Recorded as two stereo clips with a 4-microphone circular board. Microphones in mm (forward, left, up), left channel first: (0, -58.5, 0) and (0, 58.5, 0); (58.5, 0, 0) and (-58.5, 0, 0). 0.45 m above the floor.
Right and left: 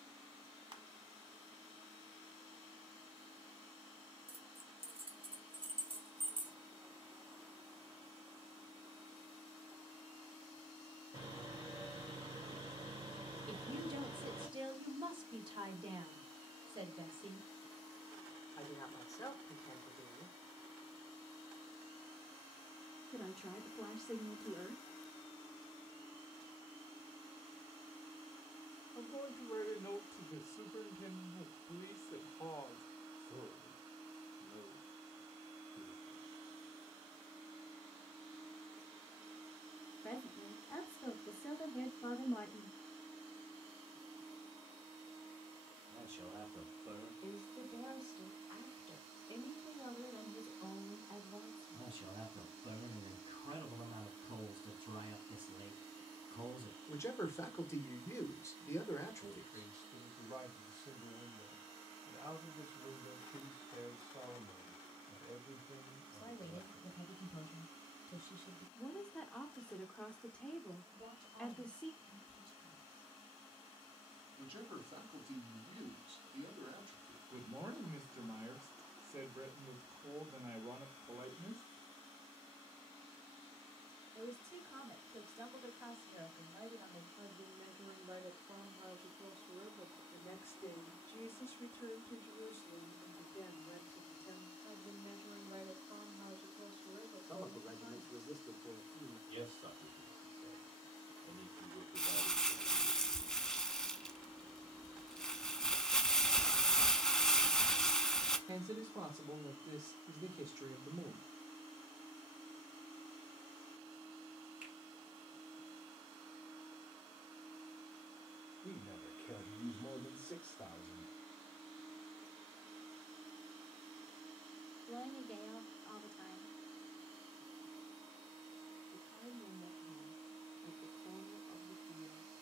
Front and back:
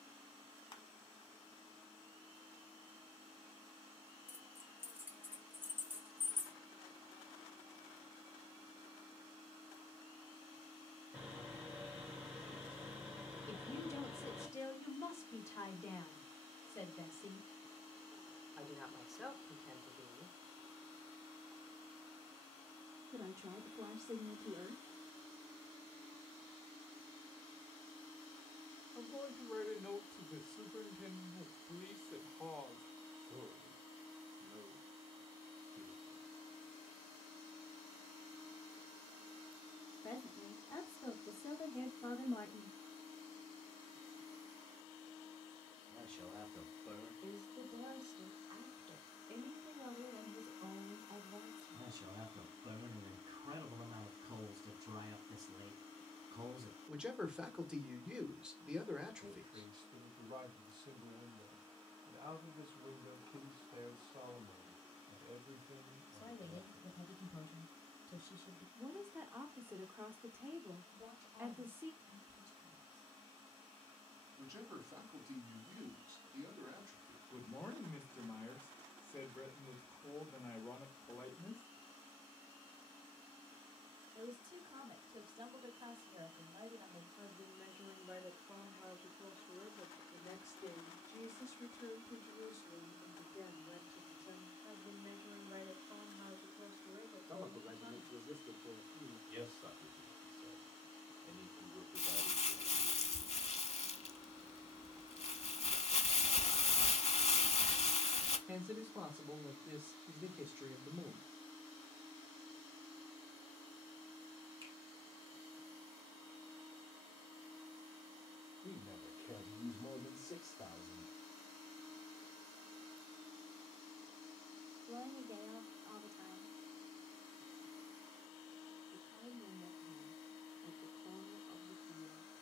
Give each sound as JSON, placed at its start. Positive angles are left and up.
{"t": 0.7, "sound": "crushing", "azimuth_deg": 45, "distance_m": 0.7}
{"t": 4.3, "sound": "keys jangling", "azimuth_deg": 110, "distance_m": 0.8}
{"t": 11.1, "sound": "sawing", "azimuth_deg": 105, "distance_m": 1.5}
{"t": 13.5, "sound": "a woman speaking", "azimuth_deg": 60, "distance_m": 1.2}
{"t": 18.6, "sound": "a man speaking", "azimuth_deg": -95, "distance_m": 0.8}
{"t": 23.1, "sound": "a woman speaking", "azimuth_deg": -175, "distance_m": 0.8}
{"t": 28.9, "sound": "a man speaking", "azimuth_deg": -75, "distance_m": 0.8}
{"t": 33.2, "sound": "a man speaking", "azimuth_deg": 145, "distance_m": 1.2}
{"t": 40.0, "sound": "a woman speaking", "azimuth_deg": -30, "distance_m": 0.8}
{"t": 45.9, "sound": "a man speaking", "azimuth_deg": 70, "distance_m": 1.0}
{"t": 47.2, "sound": "a woman speaking", "azimuth_deg": 130, "distance_m": 2.5}
{"t": 51.7, "sound": "a man speaking", "azimuth_deg": 120, "distance_m": 3.0}
{"t": 56.9, "sound": "a man speaking", "azimuth_deg": -105, "distance_m": 0.8}
{"t": 59.2, "sound": "a man speaking", "azimuth_deg": 145, "distance_m": 1.8}
{"t": 66.1, "sound": "a woman speaking", "azimuth_deg": -35, "distance_m": 1.2}
{"t": 68.8, "sound": "a woman speaking", "azimuth_deg": -150, "distance_m": 0.7}
{"t": 70.9, "sound": "a woman speaking", "azimuth_deg": 120, "distance_m": 2.5}
{"t": 74.4, "sound": "a man speaking", "azimuth_deg": 125, "distance_m": 2.5}
{"t": 77.3, "sound": "a man speaking", "azimuth_deg": 60, "distance_m": 1.0}
{"t": 84.2, "sound": "a woman speaking", "azimuth_deg": 150, "distance_m": 1.2}
{"t": 87.2, "sound": "a woman speaking", "azimuth_deg": 105, "distance_m": 1.0}
{"t": 90.1, "sound": "a woman speaking", "azimuth_deg": -40, "distance_m": 1.1}
{"t": 94.6, "sound": "a woman speaking", "azimuth_deg": 130, "distance_m": 2.5}
{"t": 97.3, "sound": "a man speaking", "azimuth_deg": 175, "distance_m": 0.8}
{"t": 99.3, "sound": "a man speaking", "azimuth_deg": 110, "distance_m": 2.0}
{"t": 102.0, "sound": "crumpling", "azimuth_deg": -5, "distance_m": 0.5}
{"t": 108.5, "sound": "a man speaking", "azimuth_deg": 120, "distance_m": 0.9}
{"t": 114.6, "sound": "a finger snap", "azimuth_deg": 160, "distance_m": 1.4}
{"t": 118.6, "sound": "a man speaking", "azimuth_deg": -20, "distance_m": 0.9}
{"t": 124.9, "sound": "a woman speaking", "azimuth_deg": -165, "distance_m": 0.7}
{"t": 128.9, "sound": "a woman speaking", "azimuth_deg": -40, "distance_m": 0.8}